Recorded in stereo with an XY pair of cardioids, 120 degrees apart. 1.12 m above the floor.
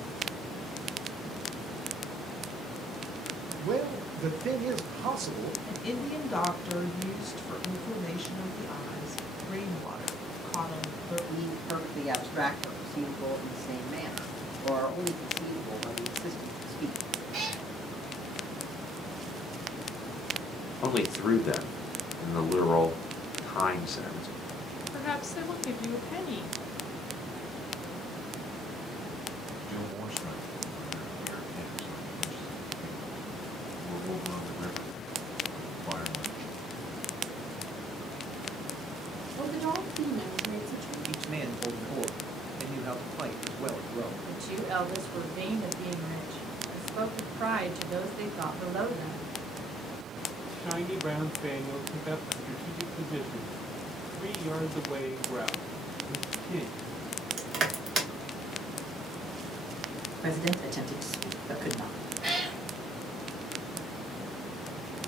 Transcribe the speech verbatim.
Well, the thing is possible. An Indian doctor used for inflammation of the eyes rainwater caught on. Perfectly, perfectly abstract or perceivable in the same manner, or are only conceivable by the assistance of speech. Only through them, in the literal time sense. Perhaps they will give you a penny. Well, the dog demons made such a... Each man pulled an oar and knew how to fight as well as row. The two eldest were vain of being rich and spoke with pride to those they thought below them. Shiny brown spaniel took up a strategic position, three yards away ground. King. The president attempted to speak, but could not.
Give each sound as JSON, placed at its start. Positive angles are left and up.
{"t": 3.6, "sound": "a man speaking", "azimuth_deg": -70, "distance_m": 0.6}
{"t": 5.7, "sound": "a woman speaking", "azimuth_deg": 25, "distance_m": 1.3}
{"t": 11.3, "sound": "a man speaking", "azimuth_deg": -5, "distance_m": 1.0}
{"t": 17.3, "sound": "a cat meowing", "azimuth_deg": -60, "distance_m": 1.0}
{"t": 20.8, "sound": "a man speaking", "azimuth_deg": 45, "distance_m": 0.6}
{"t": 24.9, "sound": "a woman speaking", "azimuth_deg": 40, "distance_m": 0.6}
{"t": 29.7, "sound": "a man speaking", "azimuth_deg": 10, "distance_m": 1.0}
{"t": 39.4, "sound": "a woman speaking", "azimuth_deg": -60, "distance_m": 0.8}
{"t": 41.1, "sound": "a man speaking", "azimuth_deg": -30, "distance_m": 0.6}
{"t": 44.3, "sound": "a woman speaking", "azimuth_deg": -65, "distance_m": 0.9}
{"t": 50.5, "sound": "a man speaking", "azimuth_deg": -10, "distance_m": 0.6}
{"t": 57.4, "sound": "crushing", "azimuth_deg": -50, "distance_m": 0.7}
{"t": 60.2, "sound": "a man speaking", "azimuth_deg": -40, "distance_m": 1.0}
{"t": 62.2, "sound": "a cat meowing", "azimuth_deg": -20, "distance_m": 1.0}